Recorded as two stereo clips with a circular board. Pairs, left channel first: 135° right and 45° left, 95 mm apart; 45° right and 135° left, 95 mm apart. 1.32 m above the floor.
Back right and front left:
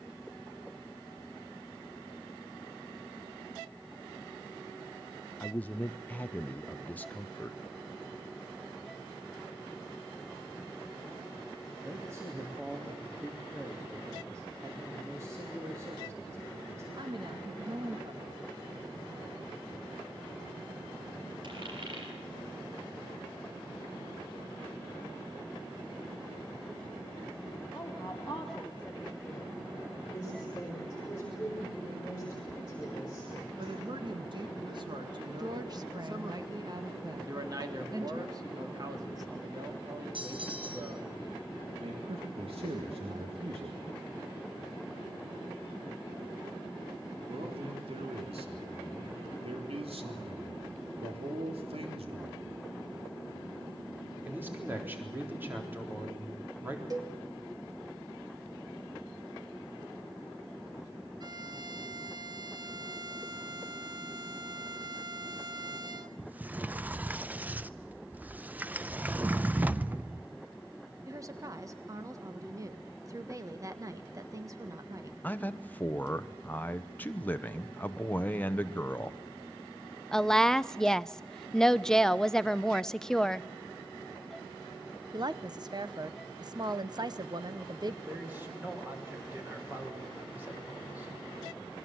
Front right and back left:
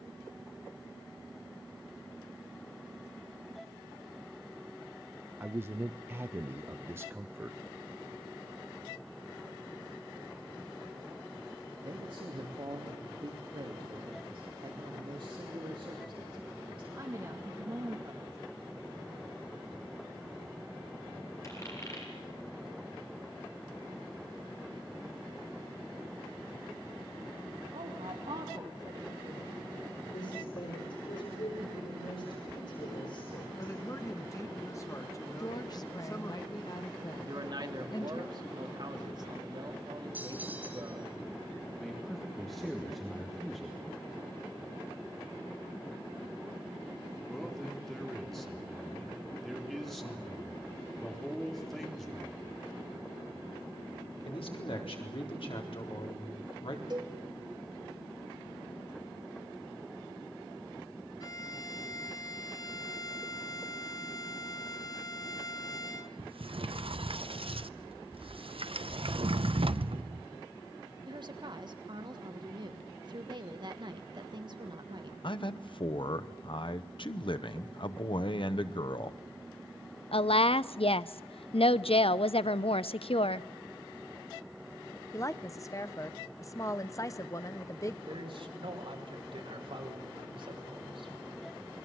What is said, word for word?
I was in an agony of discomfort. This is the fall of the big courage within us, happening in the most singular circumstances. Amina, no. Read the chapter on right there. To her surprise, Arnold already knew, through Bailey that night, that things were not right. I've had four. I've two living, a boy and a girl. Alas, yes. No jail was ever more secure. He liked Missus Fairford, a small, incisive woman with a big... There is no object in our following, said Holmes.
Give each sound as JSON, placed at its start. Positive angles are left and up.
{"t": 5.4, "sound": "a man speaking", "azimuth_deg": 170, "distance_m": 0.5}
{"t": 11.8, "sound": "a man speaking", "azimuth_deg": 105, "distance_m": 2.5}
{"t": 17.0, "sound": "a woman speaking", "azimuth_deg": 80, "distance_m": 2.0}
{"t": 21.4, "sound": "a dropped coin", "azimuth_deg": 10, "distance_m": 4.5}
{"t": 27.7, "sound": "a woman speaking", "azimuth_deg": 145, "distance_m": 1.9}
{"t": 30.1, "sound": "a woman speaking", "azimuth_deg": -60, "distance_m": 5.0}
{"t": 33.6, "sound": "a man speaking", "azimuth_deg": 10, "distance_m": 2.0}
{"t": 35.4, "sound": "a woman speaking", "azimuth_deg": 0, "distance_m": 1.5}
{"t": 37.2, "sound": "a man speaking", "azimuth_deg": 95, "distance_m": 2.5}
{"t": 40.1, "sound": "a bell", "azimuth_deg": 65, "distance_m": 2.5}
{"t": 41.8, "sound": "a man speaking", "azimuth_deg": 45, "distance_m": 2.5}
{"t": 47.3, "sound": "a man speaking", "azimuth_deg": 40, "distance_m": 3.5}
{"t": 54.2, "sound": "a man speaking", "azimuth_deg": -25, "distance_m": 4.0}
{"t": 56.9, "sound": "a cowbell", "azimuth_deg": 95, "distance_m": 2.5}
{"t": 61.2, "sound": "a violin", "azimuth_deg": 0, "distance_m": 1.0}
{"t": 66.2, "sound": "a sliding door", "azimuth_deg": 120, "distance_m": 0.6}
{"t": 71.1, "sound": "a woman speaking", "azimuth_deg": 100, "distance_m": 1.6}
{"t": 75.2, "sound": "a man speaking", "azimuth_deg": -65, "distance_m": 1.0}
{"t": 80.1, "sound": "a woman speaking", "azimuth_deg": -50, "distance_m": 0.5}
{"t": 85.1, "sound": "a woman speaking", "azimuth_deg": 5, "distance_m": 0.8}
{"t": 88.0, "sound": "a man speaking", "azimuth_deg": 115, "distance_m": 3.5}